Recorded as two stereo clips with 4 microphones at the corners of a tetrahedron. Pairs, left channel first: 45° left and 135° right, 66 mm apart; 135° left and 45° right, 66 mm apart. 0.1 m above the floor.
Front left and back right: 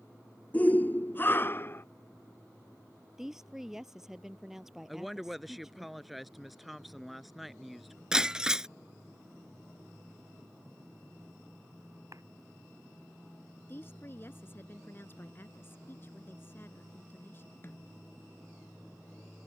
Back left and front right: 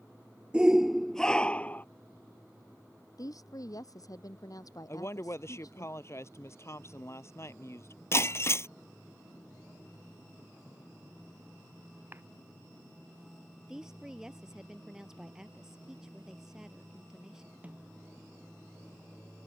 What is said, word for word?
These three yeses had been pronounced by I Athos wonder whether she apologized to Miss Thompson last night and used... These three yeses had been pronounced by Athos, each with a sadder intonation.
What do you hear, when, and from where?
0.5 s a shout: 10° left; by 1.9 s 80° left
3.2 s a woman speaking: 145° left
4.9 s a woman speaking: 140° left
8.1 s breaking glass: 150° left
12.1 s a clap: 100° right
13.7 s a woman speaking: 30° left
17.6 s a snare drum: 10° left